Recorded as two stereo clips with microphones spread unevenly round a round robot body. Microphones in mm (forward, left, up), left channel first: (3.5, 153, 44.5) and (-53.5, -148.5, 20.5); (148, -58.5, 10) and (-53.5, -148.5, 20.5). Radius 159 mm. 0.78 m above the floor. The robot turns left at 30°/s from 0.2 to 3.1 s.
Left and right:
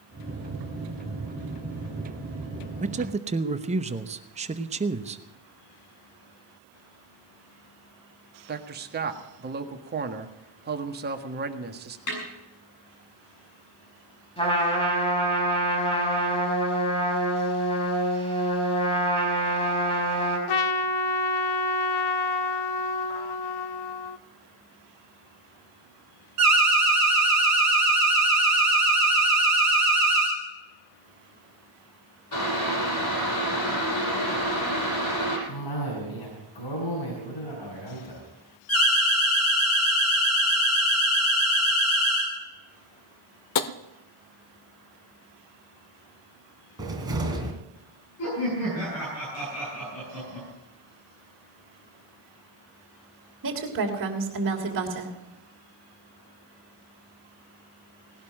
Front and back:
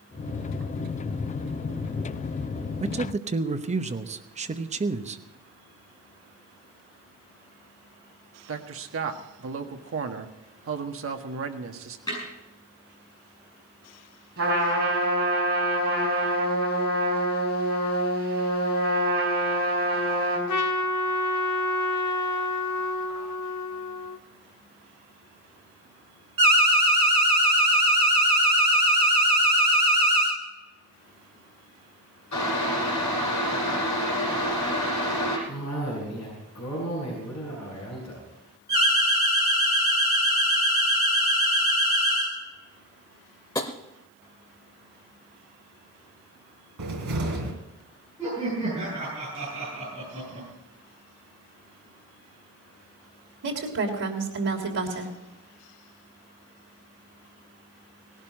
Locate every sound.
2.8 s a man speaking: 120° right, 1.0 m; by 5.2 s 130° right, 1.0 m
8.5 s a man speaking: 150° right, 1.6 m
12.1 s a snare drum: 105° left, 8 m
14.4 s a trumpet: 155° left, 5 m
20.5 s a trumpet: 55° left, 0.6 m
26.4 s an alarm: 135° right, 2.5 m
32.3 s boiling: 50° left, 5 m
35.5 s a cough: 70° left, 5.5 m
38.7 s an alarm: 125° left, 5 m
43.5 s tapping: 100° left, 0.6 m
46.8 s a cupboard door: straight behind, 3 m
48.2 s laughter: 125° left, 6.5 m
53.4 s a woman speaking: 150° right, 3 m